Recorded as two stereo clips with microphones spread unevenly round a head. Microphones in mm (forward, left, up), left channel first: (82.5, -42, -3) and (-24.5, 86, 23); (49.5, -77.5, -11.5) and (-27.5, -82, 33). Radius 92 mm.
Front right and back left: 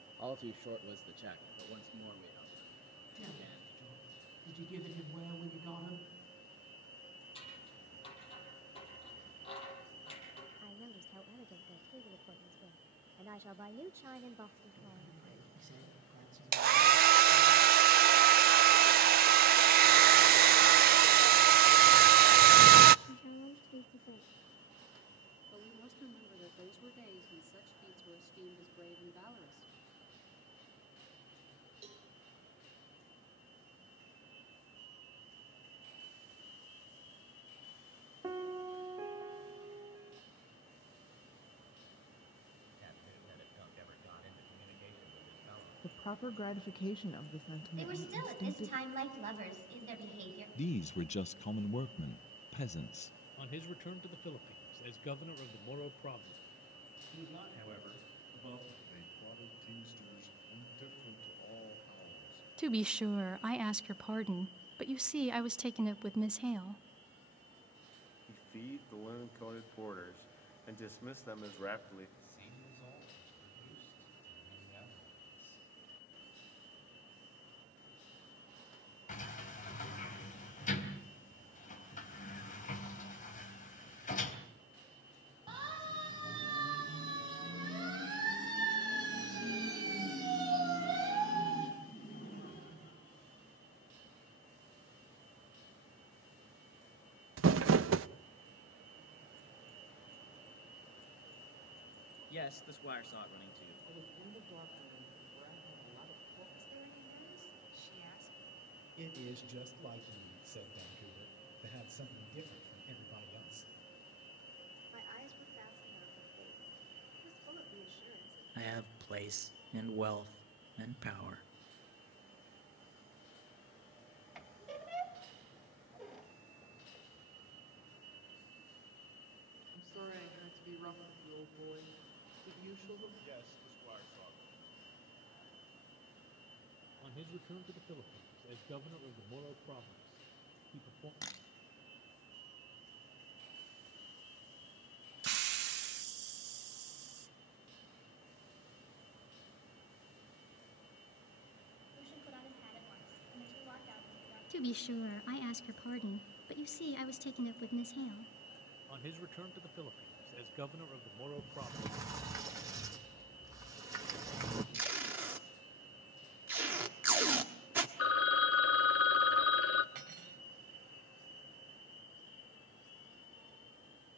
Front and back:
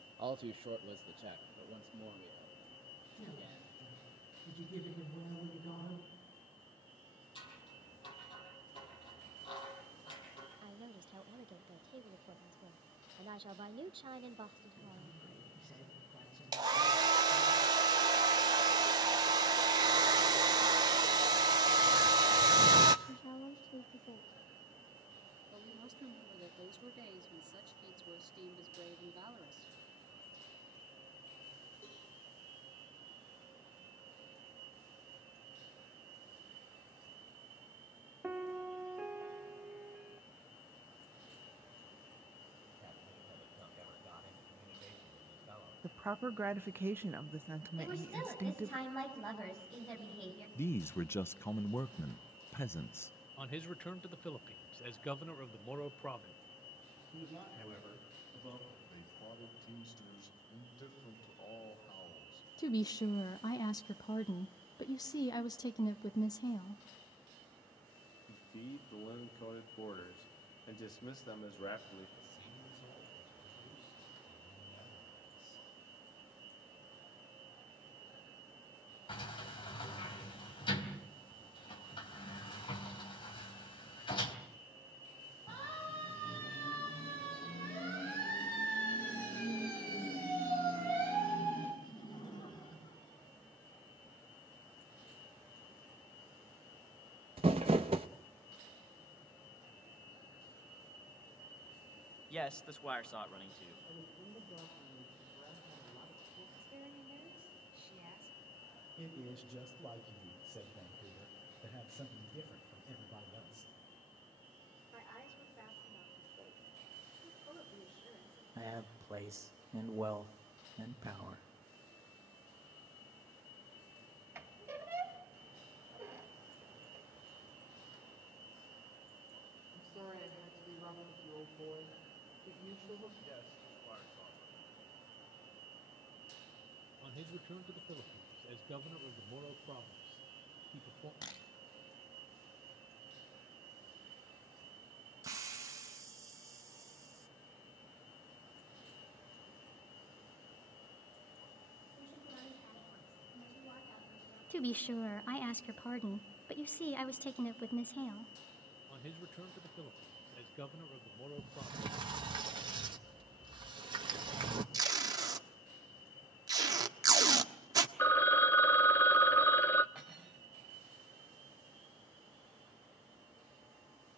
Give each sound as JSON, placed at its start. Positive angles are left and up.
{"t": 0.2, "sound": "a man speaking", "azimuth_deg": -135, "distance_m": 0.7}
{"t": 3.1, "sound": "a woman speaking", "azimuth_deg": 45, "distance_m": 7.5}
{"t": 7.3, "sound": "scissors", "azimuth_deg": 5, "distance_m": 8.5}
{"t": 10.6, "sound": "a woman speaking", "azimuth_deg": -150, "distance_m": 1.2}
{"t": 14.8, "sound": "a man speaking", "azimuth_deg": 90, "distance_m": 9.0}
{"t": 16.5, "sound": "a hair dryer", "azimuth_deg": 115, "distance_m": 0.6}
{"t": 23.1, "sound": "a woman speaking", "azimuth_deg": -15, "distance_m": 1.2}
{"t": 25.5, "sound": "a woman speaking", "azimuth_deg": -140, "distance_m": 2.5}
{"t": 31.8, "sound": "a cowbell", "azimuth_deg": 85, "distance_m": 6.5}
{"t": 38.2, "sound": "a piano", "azimuth_deg": 180, "distance_m": 0.6}
{"t": 42.8, "sound": "a man speaking", "azimuth_deg": 110, "distance_m": 7.0}
{"t": 45.8, "sound": "a woman speaking", "azimuth_deg": -95, "distance_m": 0.7}
{"t": 47.8, "sound": "a woman speaking", "azimuth_deg": 85, "distance_m": 7.5}
{"t": 50.5, "sound": "a man speaking", "azimuth_deg": -20, "distance_m": 0.6}
{"t": 53.4, "sound": "a man speaking", "azimuth_deg": -45, "distance_m": 0.9}
{"t": 57.1, "sound": "a man speaking", "azimuth_deg": 85, "distance_m": 6.5}
{"t": 58.8, "sound": "a man speaking", "azimuth_deg": -20, "distance_m": 4.5}
{"t": 62.6, "sound": "a woman speaking", "azimuth_deg": 45, "distance_m": 0.7}
{"t": 68.3, "sound": "a man speaking", "azimuth_deg": 25, "distance_m": 2.0}
{"t": 72.2, "sound": "a man speaking", "azimuth_deg": 30, "distance_m": 9.0}
{"t": 79.1, "sound": "a sliding door", "azimuth_deg": -10, "distance_m": 3.5}
{"t": 85.5, "sound": "a siren", "azimuth_deg": 70, "distance_m": 7.0}
{"t": 91.8, "sound": "laughter", "azimuth_deg": -15, "distance_m": 8.5}
{"t": 97.4, "sound": "crumpling", "azimuth_deg": 140, "distance_m": 0.8}
{"t": 102.3, "sound": "a man speaking", "azimuth_deg": -60, "distance_m": 1.7}
{"t": 103.9, "sound": "a woman speaking", "azimuth_deg": 75, "distance_m": 3.5}
{"t": 106.6, "sound": "a woman speaking", "azimuth_deg": 135, "distance_m": 3.5}
{"t": 109.0, "sound": "a man speaking", "azimuth_deg": 90, "distance_m": 4.0}
{"t": 114.9, "sound": "a woman speaking", "azimuth_deg": 80, "distance_m": 4.5}
{"t": 118.5, "sound": "a man speaking", "azimuth_deg": 105, "distance_m": 1.0}
{"t": 124.3, "sound": "a squeak", "azimuth_deg": -150, "distance_m": 2.0}
{"t": 129.7, "sound": "a woman speaking", "azimuth_deg": 110, "distance_m": 3.5}
{"t": 133.2, "sound": "a man speaking", "azimuth_deg": 80, "distance_m": 4.5}
{"t": 137.0, "sound": "a man speaking", "azimuth_deg": -160, "distance_m": 1.2}
{"t": 141.2, "sound": "a camera shutter", "azimuth_deg": 15, "distance_m": 1.9}
{"t": 145.2, "sound": "a hiss", "azimuth_deg": 135, "distance_m": 0.5}
{"t": 151.9, "sound": "a woman speaking", "azimuth_deg": 45, "distance_m": 7.5}
{"t": 154.5, "sound": "a woman speaking", "azimuth_deg": -55, "distance_m": 1.2}
{"t": 158.9, "sound": "a man speaking", "azimuth_deg": 50, "distance_m": 0.9}
{"t": 161.4, "sound": "a sliding door", "azimuth_deg": -155, "distance_m": 1.4}
{"t": 164.7, "sound": "tape being pulled", "azimuth_deg": -150, "distance_m": 1.4}
{"t": 168.0, "sound": "a phone ringing", "azimuth_deg": -70, "distance_m": 1.0}
{"t": 169.9, "sound": "cutlery clinking", "azimuth_deg": 100, "distance_m": 4.0}